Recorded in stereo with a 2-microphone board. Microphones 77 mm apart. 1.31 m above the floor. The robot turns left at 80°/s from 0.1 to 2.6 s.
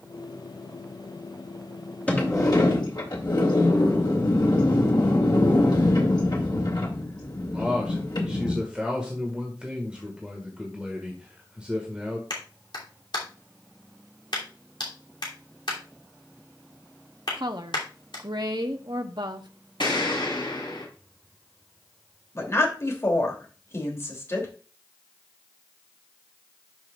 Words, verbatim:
Ah, she's a thousand and one things, replied the good lady, as if now... Color, gray or buff. But not before, he insisted.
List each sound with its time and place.
2.1 s a sliding door: 160° left, 2.5 m; by 8.5 s 120° left, 2.5 m
7.5 s a man speaking: 15° right (ahead or behind), 1.6 m
12.3 s a clap: 65° left (ahead or behind), 2.5 m
17.4 s a woman speaking: 60° right (ahead or behind), 0.7 m
19.8 s an explosion: 75° left (ahead or behind), 6 m
22.4 s a woman speaking: 35° left (ahead or behind), 2.5 m